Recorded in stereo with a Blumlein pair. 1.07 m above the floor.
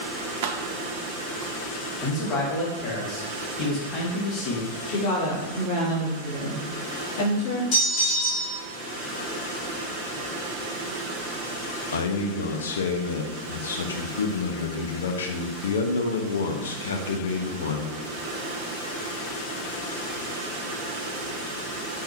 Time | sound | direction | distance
0.4 | keys jangling | 55° right | 0.5 m
2.0 | a man speaking | 25° left | 1.9 m
4.9 | a woman speaking | 50° left | 1.9 m
7.7 | a bell | 40° left | 1.9 m
11.9 | a man speaking | 65° left | 0.6 m